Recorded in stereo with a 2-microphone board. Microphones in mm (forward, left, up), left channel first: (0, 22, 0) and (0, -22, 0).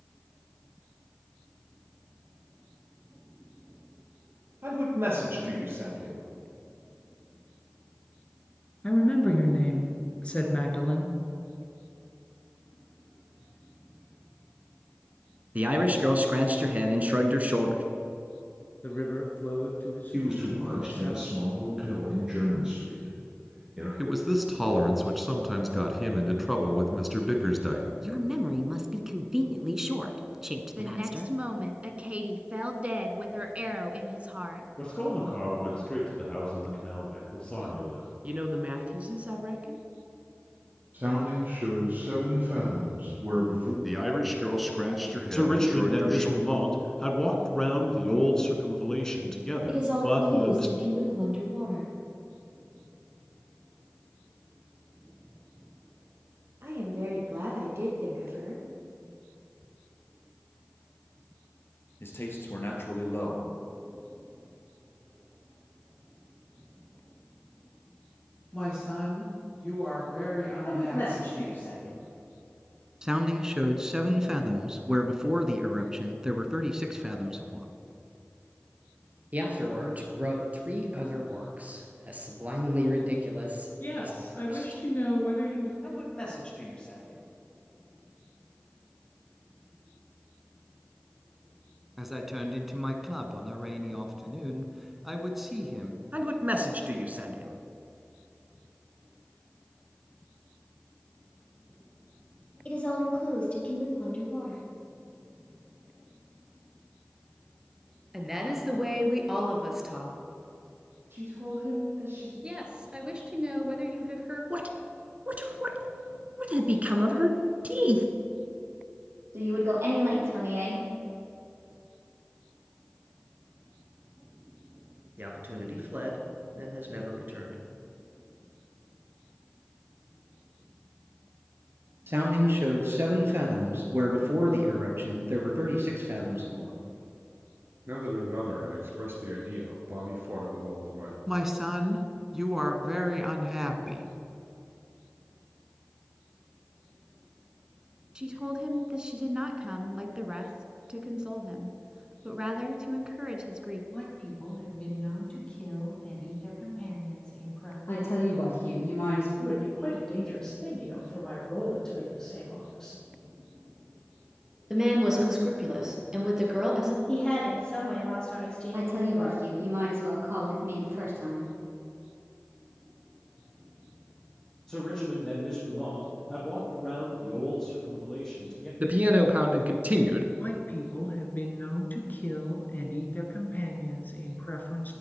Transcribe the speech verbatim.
And what message do you send him? I remember your name, said Magdalen. The Irish girl scratched her head and shrugged her shoulders. The river flowed to his He was too feet. large to have a small hotel in Jermyn Street. In a It was this tolerance which sometimes got him into trouble with Mister Bickersdyke. Your memory must be conveniently short, chinked the The next master. moment, Acady fell dead with her arrow in his heart. Raskolnikov went straight to the house on the canal bank where Sonia lived. You know the Matthewses, I reckon? Tally shows seven fathoms, where before The Irish girl scratched her head Sir and Richard and shrugged her Miss shoulders. Beaumont had walked round the old circumvallation together, It is all but he used when he would go under water. I am very glad I did think of her. His tastes were naturally low. My son, you are very And what unhappy. message do you send him? Sounding showed seven fathoms, where before the eruption there were thirty-six fathoms of water. He afterwards wrote three other works, as sublimely ridiculous as Yes, I theirs. wish to know whether you. And what message do you send him? As I turned into my club on a rainy afternoon, I would see him. And what message do you send him? It is all enclosed if you would go under water. And that is the way we all of us talk. She told him that she. Yes, I wish to know whether you have heard. What? What? What? What had become of her teeth? So you would go any lengths for me, eh? The opportunity fled and has never returned. Sounding showed seven fathoms, where before the eruption there were thirty-six fathoms of water. Now that another had expressed the idea of Bobby fought it with all the might. My son, you are very unhappy. She told him that she did not come, like the rest, to console him, but rather to encourage his grief. What people have been known to kill and eat their companions in crowds? I tell you what, Hugh, you mind? It would be quite a dangerous thing, you know, for my Rolla to be in the same office. The man was unscrupulous, and with the girl as a... He had in some way lost honesty. I tell you what, Hugh, you might as well call with me the first time. Sir Richmond and Miss Beaumont had walked round the old circumvallation together. The piano pounding continued. White people have been known to kill and eat their companions in preference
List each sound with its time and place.
4.6 s a man speaking: 60° right (ahead or behind), 4 m
8.8 s a woman speaking: 25° left (ahead or behind), 1.9 m
15.6 s a man speaking: 35° right (ahead or behind), 1.4 m
18.8 s a man speaking: 45° left (ahead or behind), 1.4 m
20.1 s a man speaking: 20° right (ahead or behind), 2.5 m
24.0 s a man speaking: centre (ahead or behind), 1.2 m
28.0 s a woman speaking: 10° right (ahead or behind), 1.2 m
30.8 s a woman speaking: 30° right (ahead or behind), 1.1 m
34.8 s a man speaking: 20° left (ahead or behind), 2.5 m
38.2 s a woman speaking: 30° right (ahead or behind), 1.5 m
40.9 s a man speaking: 45° right (ahead or behind), 3.5 m
43.8 s a man speaking: centre (ahead or behind), 1.7 m
45.3 s a man speaking: 15° left (ahead or behind), 1.7 m
49.7 s a woman speaking: 20° right (ahead or behind), 4 m
56.6 s a woman speaking: 70° right (ahead or behind), 4 m
62.0 s a man speaking: 60° left (ahead or behind), 2.5 m
68.5 s a woman speaking: 20° left (ahead or behind), 4.5 m
70.6 s a man speaking: 65° left (ahead or behind), 4.5 m
73.0 s a man speaking: 15° right (ahead or behind), 1.2 m
79.3 s a man speaking: 35° right (ahead or behind), 2.5 m
83.8 s a woman speaking: 50° left (ahead or behind), 2.5 m
85.8 s a man speaking: 25° left (ahead or behind), 4 m
92.0 s a man speaking: 5° right (ahead or behind), 1.2 m
96.1 s a man speaking: 35° right (ahead or behind), 1.2 m
102.7 s a woman speaking: 25° left (ahead or behind), 4 m
108.1 s a woman speaking: 5° right (ahead or behind), 2 m
111.1 s a woman speaking: 65° right (ahead or behind), 4.5 m
112.4 s a woman speaking: 20° right (ahead or behind), 2.5 m
114.5 s a woman speaking: 30° right (ahead or behind), 1.5 m
119.3 s a woman speaking: 70° right (ahead or behind), 5 m
125.2 s a man speaking: 45° right (ahead or behind), 2.5 m
132.1 s a man speaking: 60° right (ahead or behind), 2.5 m
137.9 s a man speaking: 60° right (ahead or behind), 2.5 m
141.3 s a woman speaking: 10° right (ahead or behind), 1.1 m
148.2 s a woman speaking: 20° right (ahead or behind), 1.2 m
153.9 s a woman speaking: 20° left (ahead or behind), 4.5 m
157.9 s a woman speaking: 75° left (ahead or behind), 4.5 m
159.4 s a woman speaking: 15° left (ahead or behind), 5 m
164.7 s a woman speaking: 10° right (ahead or behind), 3.5 m
167.1 s a woman speaking: 10° left (ahead or behind), 3.5 m
168.7 s a woman speaking: 70° right (ahead or behind), 5 m
174.7 s a man speaking: 5° right (ahead or behind), 4 m
178.8 s a man speaking: 35° right (ahead or behind), 1.2 m
180.4 s a woman speaking: 45° left (ahead or behind), 1.9 m